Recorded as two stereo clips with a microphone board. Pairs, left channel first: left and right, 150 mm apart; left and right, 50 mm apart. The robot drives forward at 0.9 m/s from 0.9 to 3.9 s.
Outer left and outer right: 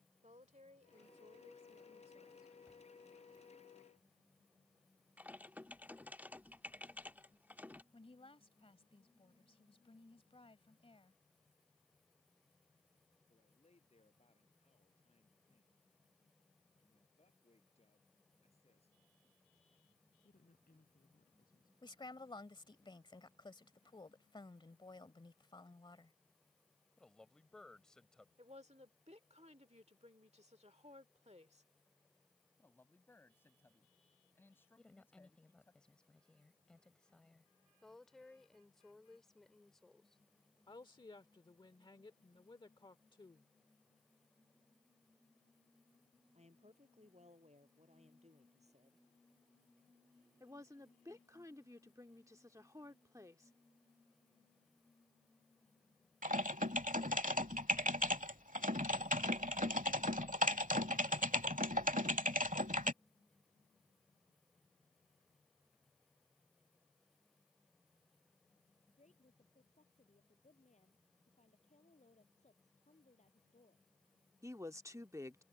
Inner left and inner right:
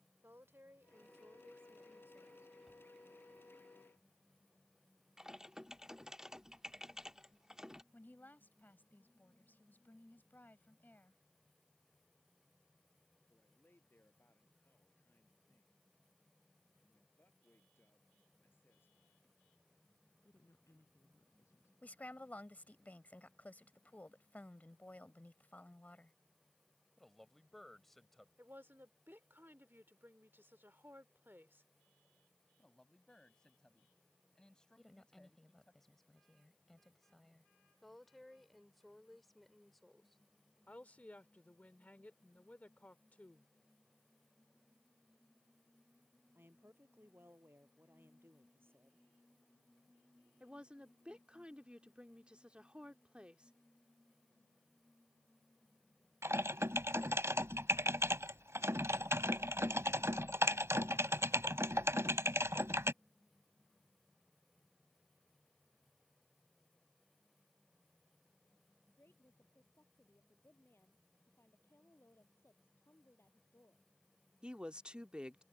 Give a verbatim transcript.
solitary and slowly sinking soil. When he last passed these borders, he was bringing his bride from Ayr. Well, I laid there about an hour trying to think. And when Buck waked up, I said, we scrambled along the steep banks and got closer to the pool that foamed and boiled beneath the falling water. What a lovely bird, said Tubby. It wasn't a bit kind of you to bring me to such a horrid place. What a lovely bird, said Tubby. And you don't know anything about business, my dear, answered the sire. Solitary and sorely smitten souls. I'll see after the wind, hang it, and the weathercock, too. I am perfectly well aware of what I am doing, he said. It wasn't a bit kind of you to bring me to such a horrid place. Great was the perplexity of the good man to find a carry load of six tumbled at his door. He was too big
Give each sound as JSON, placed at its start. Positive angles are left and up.
{"t": 0.2, "sound": "a woman speaking", "side_deg": -55}
{"t": 2.6, "sound": "a cupboard door", "side_deg": -10}
{"t": 5.2, "sound": "typing on a keyboard", "side_deg": -10}
{"t": 7.9, "sound": "a woman speaking", "side_deg": 40}
{"t": 13.3, "sound": "a man speaking", "side_deg": 45}
{"t": 20.2, "sound": "a woman speaking", "side_deg": 80}
{"t": 21.8, "sound": "a woman speaking", "side_deg": 30}
{"t": 27.0, "sound": "a man speaking", "side_deg": 5}
{"t": 28.4, "sound": "a woman speaking", "side_deg": -50}
{"t": 32.6, "sound": "a man speaking", "side_deg": 15}
{"t": 34.8, "sound": "a woman speaking", "side_deg": 5}
{"t": 37.8, "sound": "a woman speaking", "side_deg": 5}
{"t": 40.7, "sound": "a woman speaking", "side_deg": 30}
{"t": 46.4, "sound": "a woman speaking", "side_deg": -50}
{"t": 50.4, "sound": "a woman speaking", "side_deg": -25}
{"t": 56.2, "sound": "typing on a keyboard", "side_deg": -65}
{"t": 68.9, "sound": "a woman speaking", "side_deg": 55}
{"t": 74.4, "sound": "a woman speaking", "side_deg": -20}